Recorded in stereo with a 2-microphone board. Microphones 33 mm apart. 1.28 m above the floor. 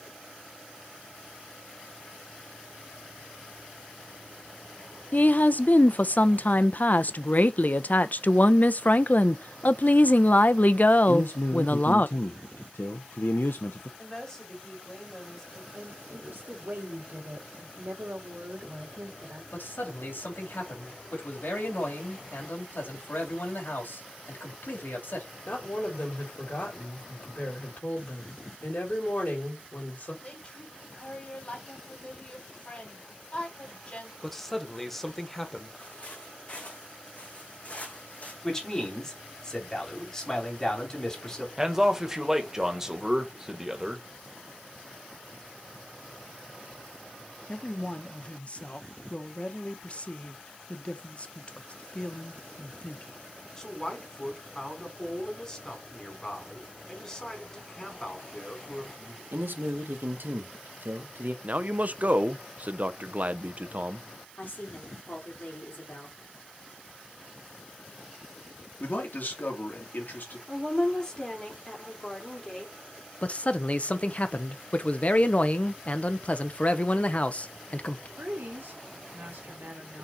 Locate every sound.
5.1 s a woman speaking: 50° left (ahead or behind), 0.5 m
11.1 s a man speaking: 80° left, 0.6 m
14.0 s a woman speaking: 20° left (ahead or behind), 3 m
15.7 s a woman speaking: 85° right, 2.5 m
19.5 s a man speaking: 80° left, 3 m
25.5 s a woman speaking: 55° left (ahead or behind), 4 m
30.2 s a woman speaking: 40° left (ahead or behind), 4.5 m
34.2 s a man speaking: 5° left (ahead or behind), 1.2 m
35.8 s footsteps: 45° left (ahead or behind), 4.5 m
38.4 s a man speaking: 20° left (ahead or behind), 3 m
41.6 s a man speaking: 15° right (ahead or behind), 1.4 m
47.5 s a man speaking: 35° left (ahead or behind), 0.9 m
53.6 s a man speaking: 20° left (ahead or behind), 3 m
59.3 s a man speaking: 75° right (ahead or behind), 1.1 m
61.4 s a man speaking: 50° right (ahead or behind), 0.6 m
64.4 s a woman speaking: 65° left (ahead or behind), 3 m
68.8 s a man speaking: 65° left (ahead or behind), 2.5 m
70.5 s a woman speaking: 25° left (ahead or behind), 3 m
73.2 s a man speaking: 45° left (ahead or behind), 0.6 m
78.2 s a woman speaking: 75° right (ahead or behind), 1.4 m